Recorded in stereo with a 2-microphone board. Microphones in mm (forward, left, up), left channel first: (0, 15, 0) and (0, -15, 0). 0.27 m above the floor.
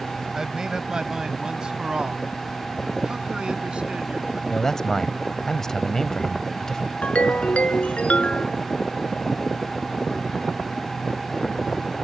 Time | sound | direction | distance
0.3 | a man speaking | 20° right (ahead or behind) | ?
4.5 | a man speaking | 15° left (ahead or behind) | ?
7.0 | a ringtone | 45° left (ahead or behind) | ?